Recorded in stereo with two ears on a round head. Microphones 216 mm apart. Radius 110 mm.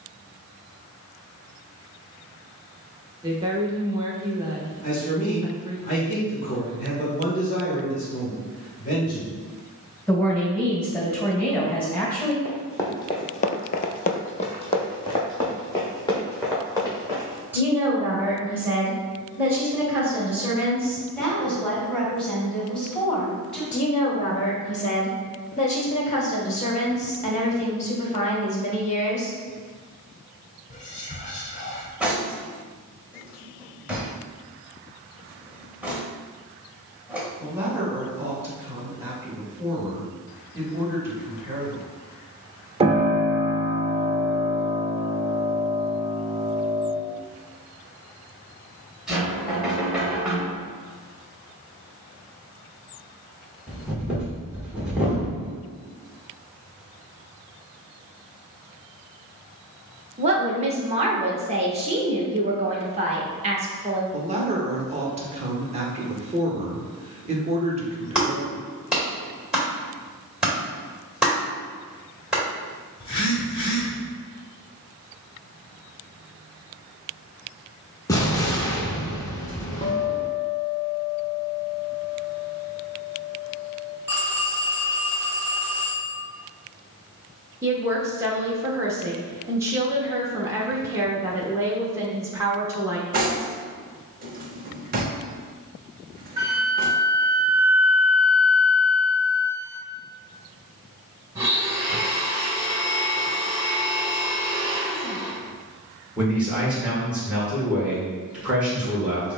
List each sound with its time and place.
3.2 s a woman speaking: 15° right (ahead or behind), 0.7 m
4.8 s a man speaking: 35° left (ahead or behind), 1.6 m
10.1 s a woman speaking: 5° left (ahead or behind), 2 m
12.4 s running footsteps: 5° left (ahead or behind), 1.2 m; by 17.4 s 15° left (ahead or behind), 3.5 m
17.5 s a woman speaking: 10° right (ahead or behind), 1.8 m
21.2 s a woman speaking: 5° left (ahead or behind), 1.8 m
23.7 s a woman speaking: 30° left (ahead or behind), 1.0 m
30.7 s whispering: 30° left (ahead or behind), 1.1 m
32.0 s cutlery clinking: 5° right (ahead or behind), 1.0 m
37.4 s a man speaking: 10° right (ahead or behind), 1.9 m
42.8 s a piano: 25° right (ahead or behind), 0.8 m
49.1 s knocking: centre (ahead or behind), 1.2 m
53.7 s breathing: 5° right (ahead or behind), 1.4 m
60.2 s a woman speaking: 25° right (ahead or behind), 0.8 m
64.1 s a man speaking: 25° right (ahead or behind), 0.9 m
68.2 s a clap: 5° right (ahead or behind), 1.7 m
73.0 s a phone buzzing: 20° left (ahead or behind), 0.8 m
78.1 s an explosion: 15° left (ahead or behind), 0.9 m
79.8 s a guitar: 25° left (ahead or behind), 0.9 m
84.1 s a phone ringing: 10° left (ahead or behind), 1.3 m
87.6 s a woman speaking: 10° right (ahead or behind), 0.8 m
93.1 s cutlery clinking: 35° right (ahead or behind), 0.8 m
96.4 s a flute: 20° right (ahead or behind), 1.7 m
101.3 s a blender: 10° right (ahead or behind), 1.9 m
106.2 s a man speaking: 5° right (ahead or behind), 1.4 m